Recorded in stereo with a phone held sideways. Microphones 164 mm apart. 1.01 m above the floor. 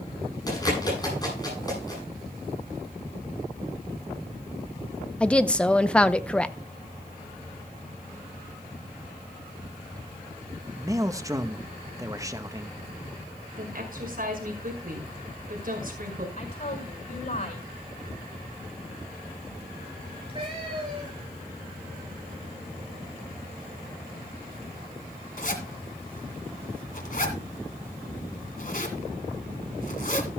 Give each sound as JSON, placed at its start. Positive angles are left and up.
{"t": 0.5, "sound": "a bird", "side_deg": 25, "distance_m": 9.5}
{"t": 5.2, "sound": "a woman speaking", "side_deg": 5, "distance_m": 0.6}
{"t": 10.8, "sound": "a man speaking", "side_deg": -20, "distance_m": 0.9}
{"t": 13.6, "sound": "a woman speaking", "side_deg": -60, "distance_m": 5.0}
{"t": 16.4, "sound": "a woman speaking", "side_deg": 60, "distance_m": 5.0}
{"t": 20.1, "sound": "a cat meowing", "side_deg": -30, "distance_m": 6.5}
{"t": 25.4, "sound": "a zipper", "side_deg": 55, "distance_m": 2.0}